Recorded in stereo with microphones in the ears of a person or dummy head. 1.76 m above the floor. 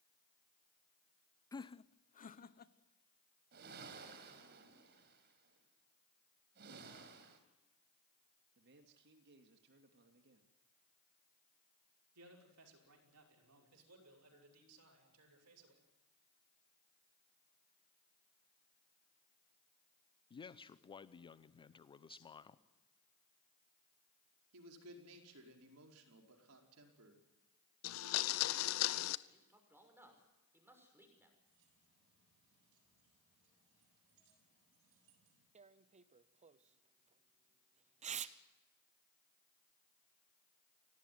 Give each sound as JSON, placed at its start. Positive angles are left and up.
{"t": 1.5, "sound": "laughter", "side_deg": 20, "distance_m": 0.6}
{"t": 3.5, "sound": "a whoosh", "side_deg": -55, "distance_m": 3.0}
{"t": 8.6, "sound": "a man speaking", "side_deg": -60, "distance_m": 2.0}
{"t": 12.2, "sound": "a man speaking", "side_deg": -85, "distance_m": 6.0}
{"t": 13.7, "sound": "a man speaking", "side_deg": -90, "distance_m": 7.0}
{"t": 20.3, "sound": "a man speaking", "side_deg": 25, "distance_m": 0.7}
{"t": 24.5, "sound": "a man speaking", "side_deg": -80, "distance_m": 5.0}
{"t": 27.8, "sound": "a blender", "side_deg": 75, "distance_m": 0.9}
{"t": 29.3, "sound": "a man speaking", "side_deg": -10, "distance_m": 6.0}
{"t": 31.4, "sound": "keys jangling", "side_deg": -70, "distance_m": 8.5}
{"t": 35.5, "sound": "tearing paper", "side_deg": -35, "distance_m": 0.8}